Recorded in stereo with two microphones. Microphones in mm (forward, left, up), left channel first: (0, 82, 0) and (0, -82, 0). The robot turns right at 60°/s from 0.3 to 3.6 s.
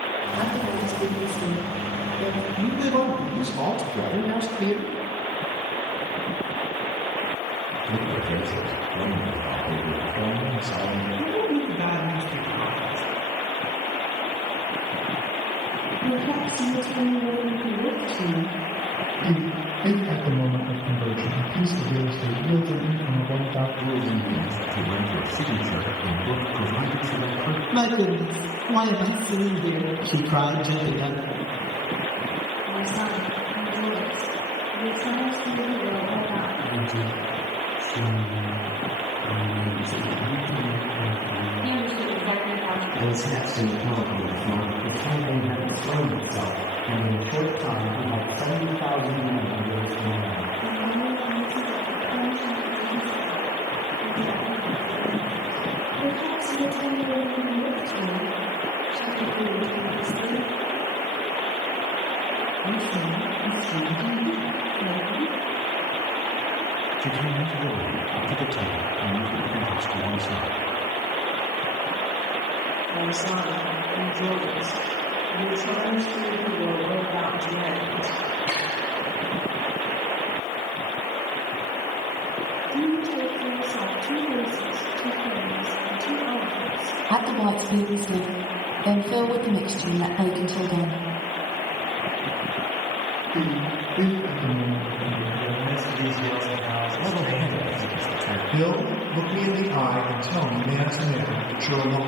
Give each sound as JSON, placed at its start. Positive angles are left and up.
{"t": 0.4, "sound": "a woman speaking", "side_deg": -20, "distance_m": 3.0}
{"t": 2.6, "sound": "a man speaking", "azimuth_deg": -115, "distance_m": 1.7}
{"t": 7.8, "sound": "a man speaking", "side_deg": -70, "distance_m": 3.0}
{"t": 11.2, "sound": "a woman speaking", "side_deg": -45, "distance_m": 1.7}
{"t": 16.0, "sound": "a woman speaking", "side_deg": -30, "distance_m": 2.5}
{"t": 19.2, "sound": "a man speaking", "side_deg": -25, "distance_m": 3.0}
{"t": 23.8, "sound": "a man speaking", "side_deg": 20, "distance_m": 1.2}
{"t": 27.7, "sound": "a man speaking", "side_deg": -30, "distance_m": 1.3}
{"t": 32.7, "sound": "a woman speaking", "side_deg": -30, "distance_m": 2.5}
{"t": 36.6, "sound": "a woman speaking", "side_deg": 45, "distance_m": 2.0}
{"t": 41.6, "sound": "a woman speaking", "side_deg": -30, "distance_m": 1.6}
{"t": 43.0, "sound": "a man speaking", "side_deg": -20, "distance_m": 3.0}
{"t": 44.8, "sound": "a man speaking", "side_deg": 10, "distance_m": 1.6}
{"t": 50.6, "sound": "a woman speaking", "side_deg": -60, "distance_m": 3.0}
{"t": 56.0, "sound": "a woman speaking", "side_deg": -65, "distance_m": 4.0}
{"t": 62.6, "sound": "a woman speaking", "side_deg": 15, "distance_m": 2.0}
{"t": 67.0, "sound": "a man speaking", "side_deg": 0, "distance_m": 1.1}
{"t": 72.9, "sound": "a woman speaking", "side_deg": -45, "distance_m": 3.5}
{"t": 78.4, "sound": "cutlery clinking", "side_deg": -5, "distance_m": 3.0}
{"t": 82.7, "sound": "a woman speaking", "side_deg": -25, "distance_m": 1.8}
{"t": 87.1, "sound": "a woman speaking", "side_deg": -30, "distance_m": 1.2}
{"t": 93.3, "sound": "a man speaking", "side_deg": -45, "distance_m": 3.5}
{"t": 95.3, "sound": "a man speaking", "side_deg": -20, "distance_m": 1.3}
{"t": 97.0, "sound": "a man speaking", "side_deg": -20, "distance_m": 1.2}
{"t": 98.5, "sound": "a man speaking", "side_deg": -60, "distance_m": 3.5}